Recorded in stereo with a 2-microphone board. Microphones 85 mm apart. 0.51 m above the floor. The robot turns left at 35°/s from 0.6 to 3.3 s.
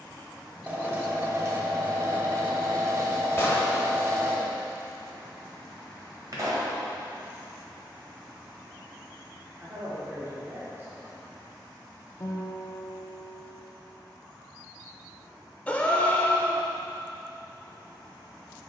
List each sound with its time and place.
0.7 s a drill: 30° right, 0.9 m; by 4.4 s 125° right, 0.9 m
3.4 s an explosion: 30° left (ahead or behind), 1.5 m
6.3 s a pop: 45° right (ahead or behind), 1.5 m
9.6 s a man speaking: 25° right (ahead or behind), 1.1 m
12.2 s a guitar: 40° left (ahead or behind), 1.1 m
15.7 s a gasp: 20° left (ahead or behind), 0.5 m